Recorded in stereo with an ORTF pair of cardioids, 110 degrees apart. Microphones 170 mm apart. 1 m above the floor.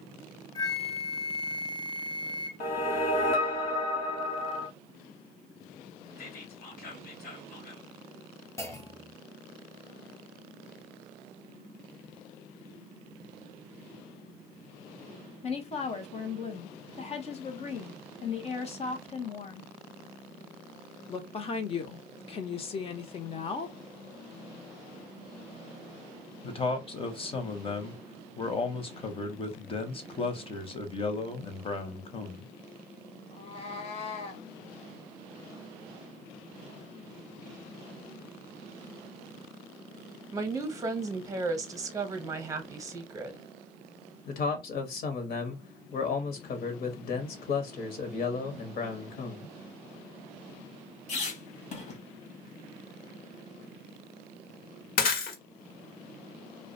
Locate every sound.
0.6 s a flute: 25° left, 0.7 m
2.6 s a whoosh: 60° left, 1.0 m
6.2 s whispering: 65° left, 1.0 m
8.6 s a clunk: 15° left, 0.7 m
15.4 s a woman speaking: 40° left, 0.8 m
21.1 s a woman speaking: 35° left, 0.5 m
26.4 s a man speaking: 35° left, 0.8 m
33.3 s a cat meowing: 40° left, 0.7 m
40.3 s a woman speaking: 20° right, 0.8 m
44.3 s a man speaking: 65° left, 0.9 m
51.1 s a squeak: 45° left, 0.8 m
55.0 s breaking glass: 60° left, 0.8 m